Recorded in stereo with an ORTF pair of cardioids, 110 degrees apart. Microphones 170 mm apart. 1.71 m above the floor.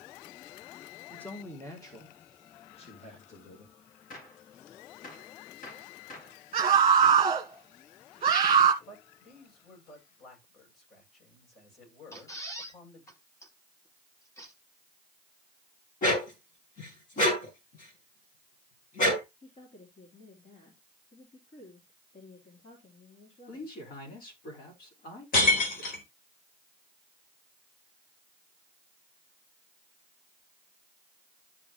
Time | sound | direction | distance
1.1 | a man speaking | 5° left | 2 m
4.1 | a gunshot | 55° left | 4 m
6.5 | a scream | 35° right | 1.4 m
8.8 | a man speaking | 65° left | 8 m
12.1 | a squeak | 20° left | 2 m
16.0 | a dog barking | 50° left | 5 m
19.4 | a woman speaking | 45° left | 4 m
23.5 | a man speaking | 60° left | 5 m
25.3 | breaking glass | 60° left | 3.5 m